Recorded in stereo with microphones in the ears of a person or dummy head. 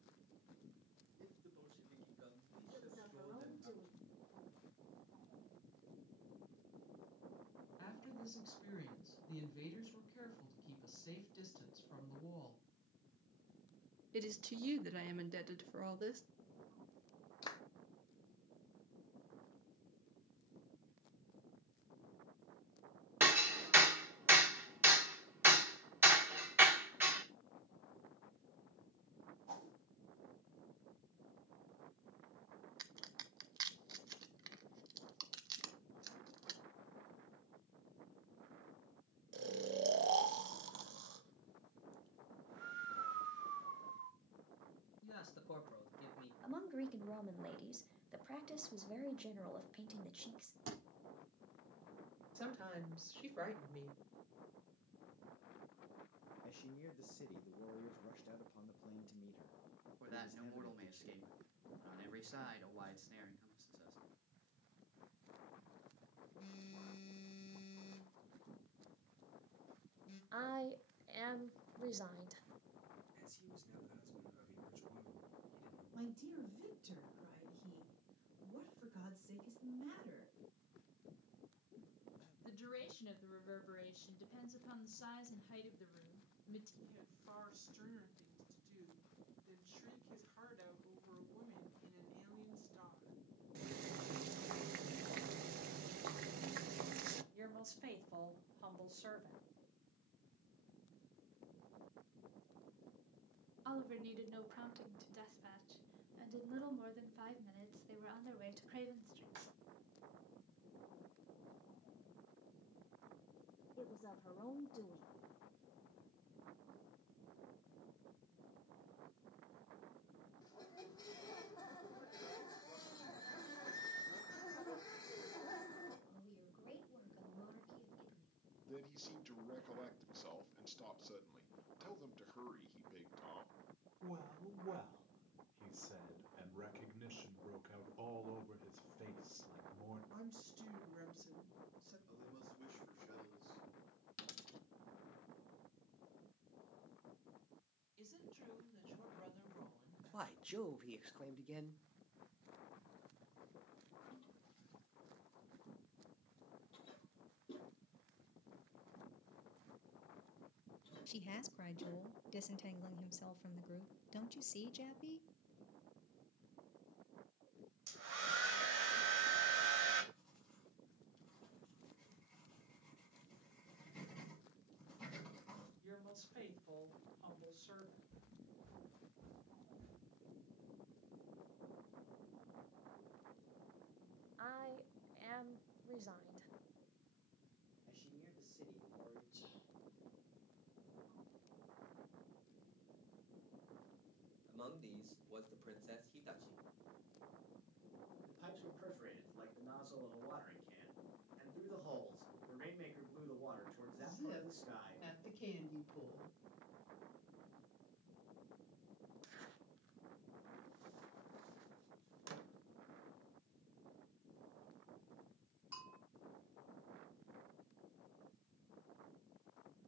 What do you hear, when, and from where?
1.2 s a man speaking: 75° right (ahead or behind), 2.5 m; by 3.7 s 65° right (ahead or behind), 3.5 m
2.7 s a woman speaking: 70° right (ahead or behind), 3.5 m
7.8 s a woman speaking: 25° left (ahead or behind), 4 m
14.1 s a woman speaking: 45° right (ahead or behind), 0.8 m
17.4 s a clap: 25° left (ahead or behind), 0.7 m
23.2 s hammering: 20° right (ahead or behind), 0.9 m
29.5 s a whoosh: 80° right, 6 m
32.8 s a crack: 20° right (ahead or behind), 0.6 m
39.3 s snoring: 60° right (ahead or behind), 0.9 m
45.0 s a man speaking: 75° left (ahead or behind), 1.2 m
46.4 s a woman speaking: centre (ahead or behind), 1.4 m
50.7 s a thud: 75° right (ahead or behind), 4.5 m
52.4 s a woman speaking: 5° right (ahead or behind), 2.5 m
56.4 s a man speaking: 55° left (ahead or behind), 0.5 m
60.0 s a man speaking: 85° right, 1.6 m
66.4 s a phone buzzing: 35° left (ahead or behind), 0.7 m
70.3 s a woman speaking: 15° right (ahead or behind), 0.7 m
73.1 s a man speaking: 65° right (ahead or behind), 5.5 m
75.9 s a woman speaking: 80° right, 5 m
82.4 s a woman speaking: 85° left, 0.9 m
86.8 s a woman speaking: 70° right (ahead or behind), 3 m
93.5 s boiling: 45° right (ahead or behind), 0.5 m
97.3 s a woman speaking: 60° right (ahead or behind), 1.5 m
103.7 s a woman speaking: 55° right (ahead or behind), 1.7 m
109.3 s a drawer: 65° right (ahead or behind), 3 m
113.8 s a woman speaking: 15° left (ahead or behind), 0.6 m
120.4 s a squeak: 25° left (ahead or behind), 1.2 m
126.1 s a woman speaking: 35° left (ahead or behind), 2.5 m
128.7 s a man speaking: 5° left (ahead or behind), 1.3 m
134.0 s a man speaking: 45° right (ahead or behind), 1.4 m
140.1 s a woman speaking: 80° right, 2.5 m
142.1 s a man speaking: 55° right (ahead or behind), 4 m
144.2 s a dropped coin: 50° left (ahead or behind), 0.9 m
148.0 s a woman speaking: 35° right (ahead or behind), 3.5 m
150.1 s a man speaking: 10° right (ahead or behind), 0.7 m
154.1 s a toilet flushing: 35° left (ahead or behind), 1.7 m
161.1 s a woman speaking: 45° left (ahead or behind), 0.6 m
167.9 s a hair dryer: 80° right, 3.5 m
170.1 s writing: 10° left (ahead or behind), 2.5 m
175.8 s a woman speaking: 85° right, 4 m
178.1 s footsteps: 75° right (ahead or behind), 5 m; by 180.0 s 70° right (ahead or behind), 6 m
184.4 s a woman speaking: 50° right (ahead or behind), 0.6 m
187.9 s a man speaking: 25° right (ahead or behind), 3 m
189.3 s whispering: 10° left (ahead or behind), 0.6 m
194.5 s a man speaking: 30° right (ahead or behind), 3 m
198.3 s a man speaking: 60° right (ahead or behind), 3.5 m
204.0 s a woman speaking: 35° left (ahead or behind), 2.5 m
209.2 s a zipper: 60° right (ahead or behind), 0.9 m
215.7 s a bell: 5° right (ahead or behind), 3 m